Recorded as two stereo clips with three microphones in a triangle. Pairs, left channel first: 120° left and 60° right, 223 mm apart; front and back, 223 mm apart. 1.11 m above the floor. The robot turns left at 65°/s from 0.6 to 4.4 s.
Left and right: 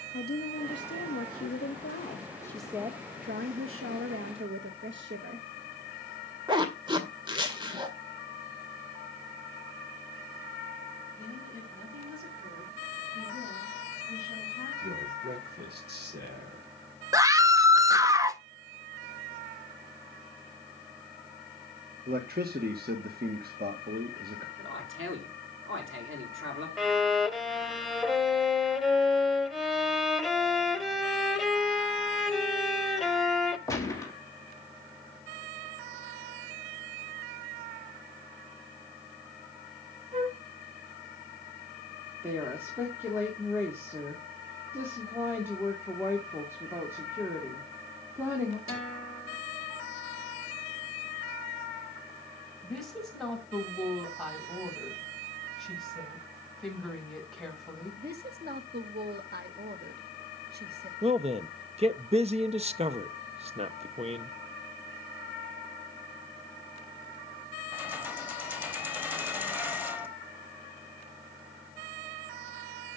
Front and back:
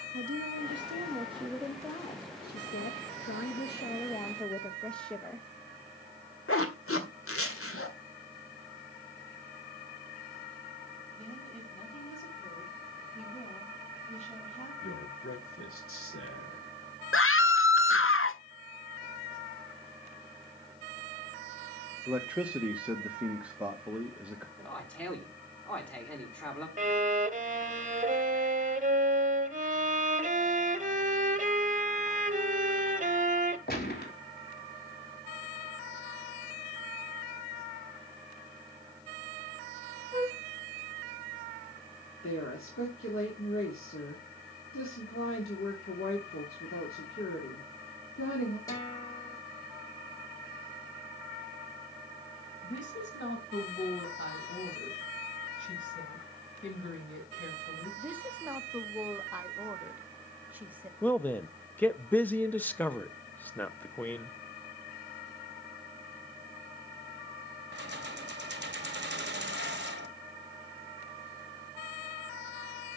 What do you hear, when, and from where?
0.1 s a woman speaking: 160° left, 1.1 m; by 5.5 s 85° right, 1.1 m
6.5 s a zipper: 10° left, 2 m
11.1 s a woman speaking: 60° right, 7 m
14.8 s a man speaking: 15° right, 3.5 m
17.1 s a scream: 15° left, 1.0 m
22.1 s a man speaking: 95° right, 1.3 m
24.6 s a man speaking: 85° right, 4.5 m
26.8 s a violin: 150° right, 1.1 m
33.7 s a gunshot: 45° left, 3 m
40.1 s a flute: 115° right, 1.3 m
42.2 s a woman speaking: 20° left, 2.5 m
48.7 s a guitar: 75° right, 7 m
52.6 s a woman speaking: 30° left, 5.5 m
58.0 s a woman speaking: 100° right, 1.3 m
61.0 s a man speaking: 75° right, 0.7 m
67.7 s keys jangling: 140° right, 1.1 m